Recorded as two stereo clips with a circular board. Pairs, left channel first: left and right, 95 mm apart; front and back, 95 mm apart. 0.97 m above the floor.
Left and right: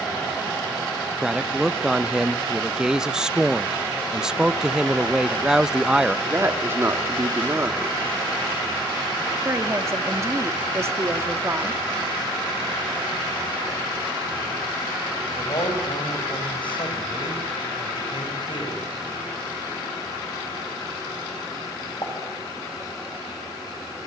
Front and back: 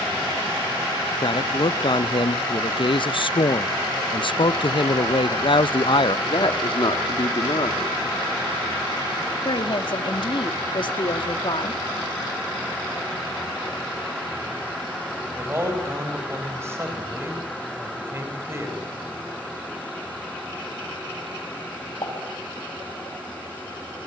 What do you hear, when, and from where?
1.2 s a man speaking: 10° right, 0.6 m
6.3 s a woman speaking: 25° right, 2 m
9.4 s a woman speaking: 30° right, 2.0 m
15.4 s a man speaking: 115° left, 5.5 m
22.0 s a pop: 40° left, 7.5 m